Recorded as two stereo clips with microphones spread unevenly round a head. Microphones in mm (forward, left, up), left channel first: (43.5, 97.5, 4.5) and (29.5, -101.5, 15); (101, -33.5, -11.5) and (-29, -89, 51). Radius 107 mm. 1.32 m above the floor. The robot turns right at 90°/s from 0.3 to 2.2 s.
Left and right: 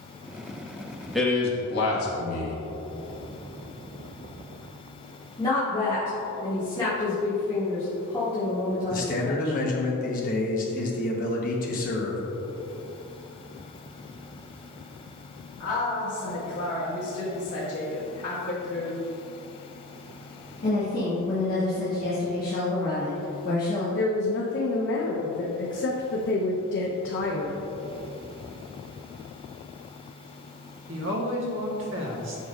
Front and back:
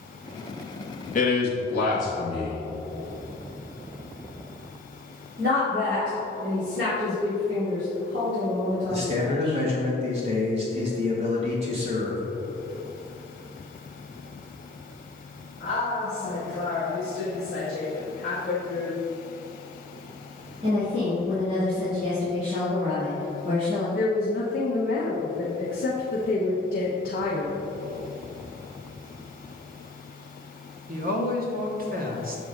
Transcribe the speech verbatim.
It is blasphemy. Not that, and he snapped his big fingers, halting a moment on the standard of measurement these days is the ability to serve. Ah, sighed Clara, who stood beside Jacob, halfway through. And I think with another such yesterday shall arrive, or shall... There was nothing the matter with it, except that they were dead tired. He always walked fast.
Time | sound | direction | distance
1.1 | a man speaking | 5° right | 1.7 m
5.4 | a woman speaking | 155° left | 1.8 m
8.9 | a man speaking | 140° left | 1.1 m
15.6 | a woman speaking | 80° left | 2 m
20.6 | a woman speaking | 140° left | 1.7 m
23.9 | a woman speaking | 55° left | 0.9 m
30.9 | a woman speaking | 130° right | 1.3 m